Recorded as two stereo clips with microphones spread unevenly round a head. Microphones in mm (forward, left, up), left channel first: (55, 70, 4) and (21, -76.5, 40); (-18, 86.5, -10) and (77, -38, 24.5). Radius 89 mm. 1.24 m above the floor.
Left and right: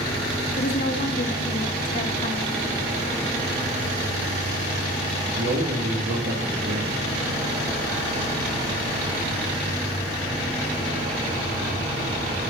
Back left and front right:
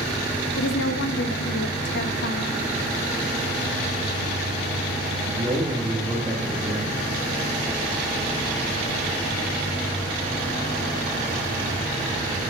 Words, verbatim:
There's no wonder you can look terrified. Later we look at it again.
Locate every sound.
0.6 s a woman speaking: 125° left, 1.4 m
5.4 s a man speaking: 130° right, 2 m